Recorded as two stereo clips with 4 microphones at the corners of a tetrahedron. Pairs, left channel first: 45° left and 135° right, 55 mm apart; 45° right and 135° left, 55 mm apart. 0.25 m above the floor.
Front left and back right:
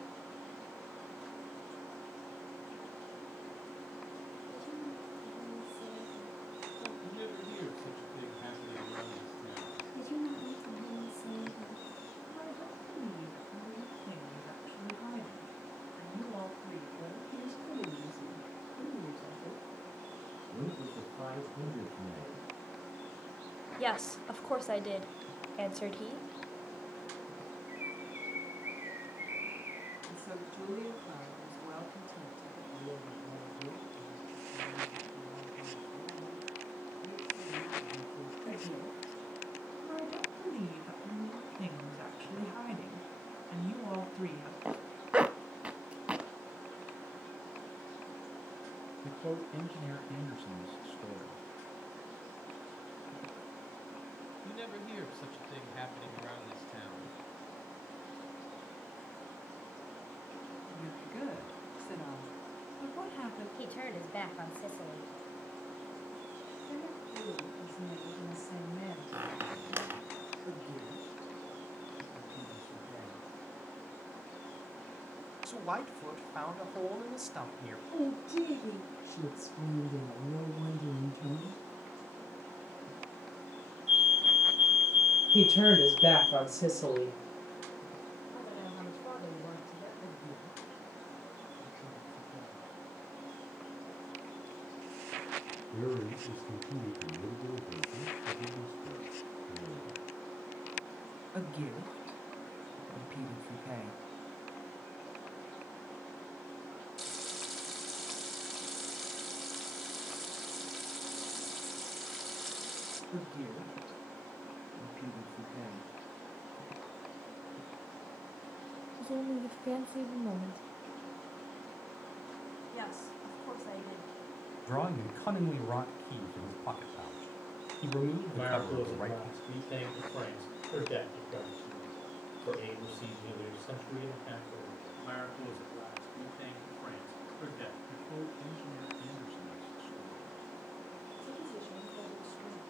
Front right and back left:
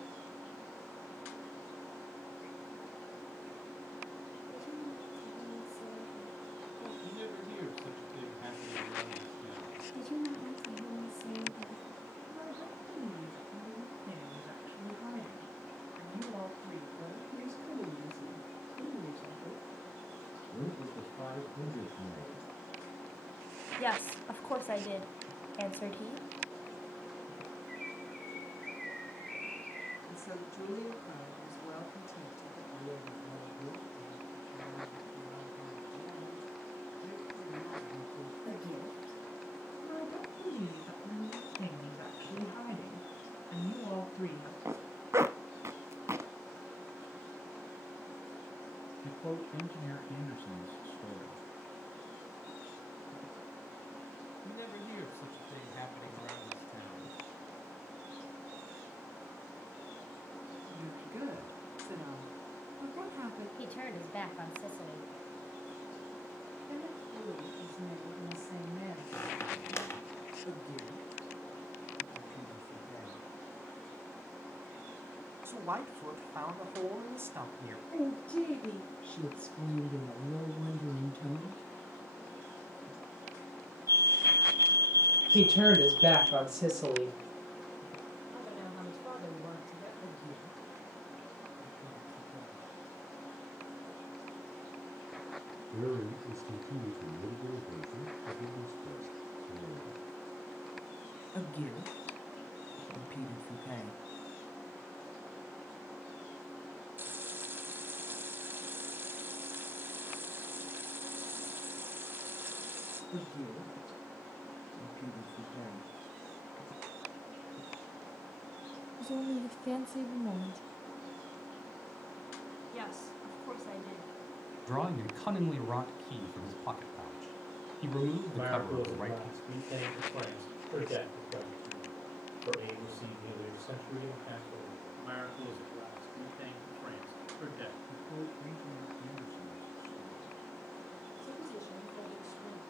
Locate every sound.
4.5 s a woman speaking: 60° right, 4.5 m
7.0 s a man speaking: 70° left, 7.5 m
9.9 s a woman speaking: 40° left, 2.5 m
12.3 s a woman speaking: 75° left, 4 m
16.9 s a woman speaking: 85° left, 6 m
20.5 s a man speaking: 65° right, 2.5 m
23.8 s a woman speaking: 25° right, 1.1 m
27.7 s a bird: 120° right, 1.8 m
30.1 s a woman speaking: 80° right, 2.5 m
32.7 s a man speaking: 20° left, 3 m
38.5 s a woman speaking: 70° left, 6 m
39.8 s a woman speaking: 45° right, 3.5 m
44.6 s a zipper: 155° left, 0.7 m
49.0 s a man speaking: 55° right, 1.2 m
54.4 s a man speaking: 25° right, 1.7 m
60.7 s a woman speaking: 100° left, 2.5 m
63.6 s a woman speaking: straight ahead, 1.2 m
66.7 s a woman speaking: 75° left, 7 m
69.1 s a squeak: 85° right, 1.7 m
70.5 s a woman speaking: 75° right, 4 m
75.5 s a man speaking: 145° left, 1.3 m
77.9 s a woman speaking: 20° left, 3 m
83.9 s a fire alarm: 45° right, 5 m
85.3 s a woman speaking: 60° left, 7 m
88.3 s a woman speaking: 65° left, 7.5 m
90.0 s a woman speaking: 10° left, 4.5 m
95.7 s a man speaking: 100° left, 6 m
101.3 s a woman speaking: 85° right, 1.4 m
107.0 s frying: 130° left, 1.5 m
113.1 s a woman speaking: 60° right, 4 m
119.0 s a woman speaking: 120° right, 1.2 m
122.7 s a woman speaking: 35° left, 2.5 m
124.7 s a man speaking: 40° left, 1.5 m
128.3 s a man speaking: 90° left, 6.5 m
135.0 s a man speaking: 80° left, 3 m
137.9 s a man speaking: 35° right, 2.5 m
141.2 s a woman speaking: 20° right, 5 m